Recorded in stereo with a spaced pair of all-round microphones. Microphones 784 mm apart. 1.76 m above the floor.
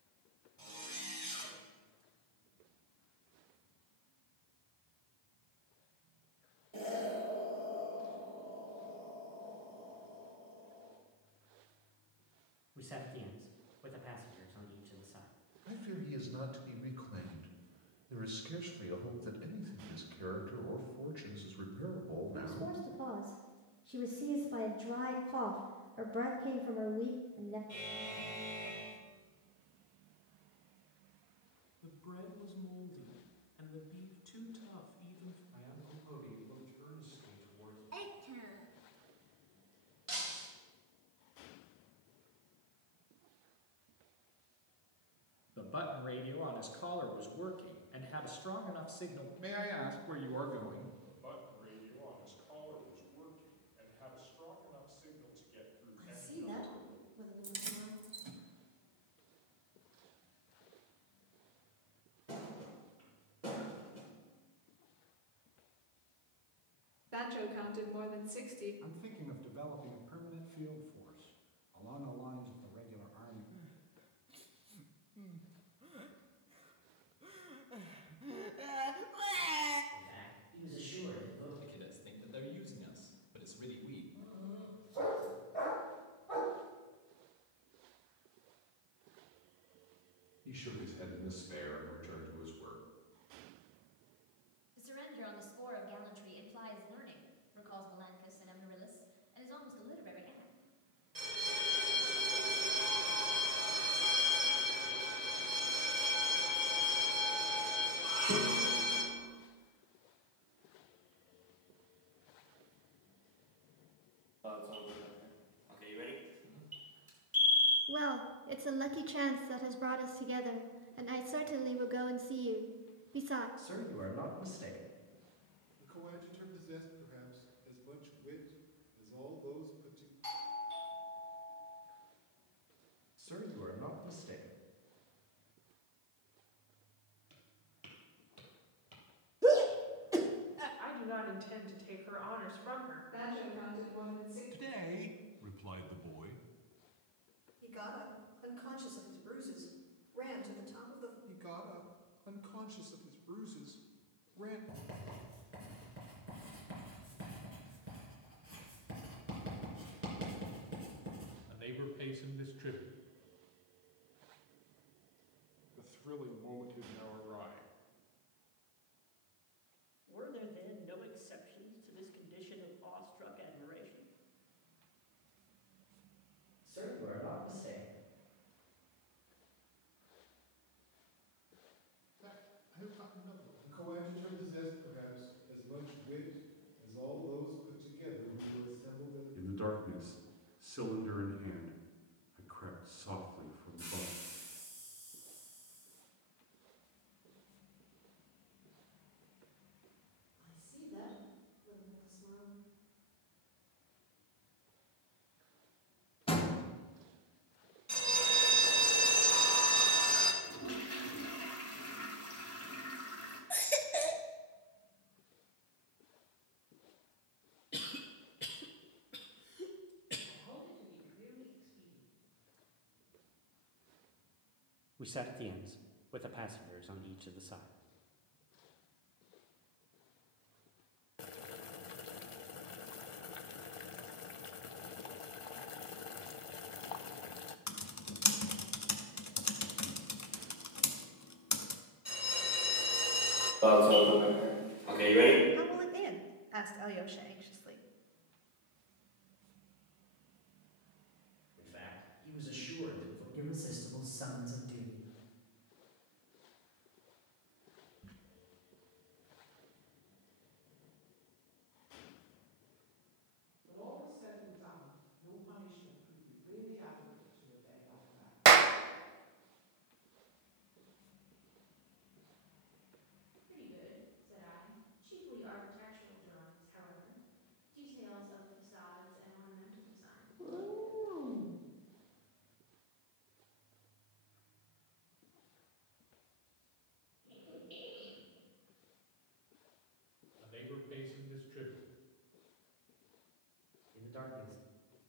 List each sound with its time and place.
0.6 s a zipper: 40° right (ahead or behind), 3.5 m
6.7 s an explosion: 45° right (ahead or behind), 3 m
12.8 s a man speaking: 5° right (ahead or behind), 2.5 m
15.7 s a man speaking: 55° right (ahead or behind), 1.8 m
22.3 s a woman speaking: 15° right (ahead or behind), 1.2 m
27.7 s a buzzer: 75° right (ahead or behind), 5 m
31.8 s a woman speaking: 55° left (ahead or behind), 1.7 m
35.5 s a man speaking: 70° right (ahead or behind), 5.5 m
37.9 s a child speaking: 20° right (ahead or behind), 0.8 m
40.1 s breaking glass: 45° right (ahead or behind), 1.8 m
45.6 s a man speaking: 15° left (ahead or behind), 1.2 m
49.4 s a man speaking: 20° right (ahead or behind), 1.6 m
51.0 s a man speaking: 55° right (ahead or behind), 4.5 m
56.0 s a woman speaking: 45° right (ahead or behind), 4 m
57.4 s keys jangling: 35° right (ahead or behind), 0.9 m
62.3 s a thud: 65° right (ahead or behind), 4 m
67.1 s a woman speaking: 75° right (ahead or behind), 2 m
68.8 s a man speaking: 20° right (ahead or behind), 1.6 m
73.5 s crying: 10° right (ahead or behind), 0.6 m
79.9 s a man speaking: 70° right (ahead or behind), 4 m
81.6 s a man speaking: 35° left (ahead or behind), 1.6 m
84.2 s a dog barking: 40° right (ahead or behind), 3.5 m
90.5 s a man speaking: 60° right (ahead or behind), 3 m
94.8 s a woman speaking: 30° right (ahead or behind), 2.5 m
101.2 s a bell: 55° right (ahead or behind), 1.7 m
108.0 s dishes clattering: 20° right (ahead or behind), 1.1 m
114.4 s an alarm: 10° right (ahead or behind), 1.9 m
117.9 s a woman speaking: 15° right (ahead or behind), 0.7 m
123.6 s a man speaking: 35° right (ahead or behind), 3 m
125.8 s a man speaking: 80° right, 2 m
130.2 s a doorbell: 55° right (ahead or behind), 4 m
133.2 s a man speaking: 25° right (ahead or behind), 2.0 m
137.3 s footsteps: 30° right (ahead or behind), 3 m; by 139.0 s 50° right (ahead or behind), 3 m
139.4 s a shout: 5° right (ahead or behind), 1.4 m
140.8 s a woman speaking: 60° right (ahead or behind), 2.5 m
143.1 s a woman speaking: 75° right (ahead or behind), 4 m
144.5 s a man speaking: 30° right (ahead or behind), 1.0 m
147.6 s a woman speaking: 70° right (ahead or behind), 3.5 m
151.3 s a woman speaking: 50° right (ahead or behind), 1.8 m
154.7 s writing: 65° right (ahead or behind), 3.5 m
161.5 s a man speaking: 35° right (ahead or behind), 1.2 m
165.8 s a man speaking: 25° right (ahead or behind), 1.4 m
170.1 s a man speaking: 60° left (ahead or behind), 1.5 m
176.7 s a man speaking: 80° right, 4 m
182.2 s a man speaking: 5° right (ahead or behind), 2.5 m
183.6 s a man speaking: 60° right (ahead or behind), 3.5 m
189.3 s a man speaking: 20° right (ahead or behind), 1.8 m
193.8 s a hiss: 60° right (ahead or behind), 5 m
200.4 s a woman speaking: 85° right, 5.5 m
206.3 s a door slam: 5° left (ahead or behind), 1.0 m
207.9 s a bell: 20° right (ahead or behind), 1.4 m
210.4 s a toilet flushing: 20° left (ahead or behind), 1.3 m
213.5 s a baby crying: 5° left (ahead or behind), 0.6 m
217.7 s a cough: 15° left (ahead or behind), 0.7 m
220.3 s a man speaking: 60° right (ahead or behind), 5.5 m
225.0 s a man speaking: 5° right (ahead or behind), 0.8 m
231.2 s boiling: 45° left (ahead or behind), 0.5 m
237.7 s typing on a keyboard: 25° left (ahead or behind), 0.6 m
242.1 s a bell: 20° left (ahead or behind), 0.9 m
243.6 s an alarm: 70° right (ahead or behind), 5 m
245.5 s a woman speaking: 40° right (ahead or behind), 1.1 m
251.6 s a man speaking: 80° right, 4 m
253.3 s a man speaking: 55° right (ahead or behind), 2.5 m
258.0 s a squeak: 20° right (ahead or behind), 0.9 m
263.7 s a woman speaking: 50° right (ahead or behind), 4.5 m
268.4 s a clap: 45° right (ahead or behind), 0.6 m
273.5 s a woman speaking: 50° right (ahead or behind), 4.5 m
280.4 s a cat meowing: 5° right (ahead or behind), 2 m
287.2 s a squeak: 65° right (ahead or behind), 4.5 m
290.4 s a man speaking: 85° right, 5.5 m
293.9 s a man speaking: 75° right (ahead or behind), 3.5 m